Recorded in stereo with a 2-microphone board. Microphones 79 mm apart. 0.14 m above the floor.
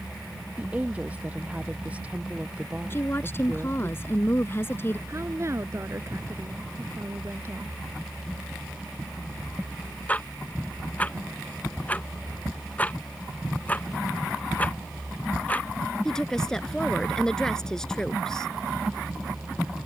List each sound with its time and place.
0.6 s a woman speaking: 20° right (ahead or behind)
2.9 s a woman speaking: 30° left (ahead or behind)
5.1 s a woman speaking: 35° right (ahead or behind)
10.1 s ticking: 20° left (ahead or behind)
16.1 s a woman speaking: 10° left (ahead or behind)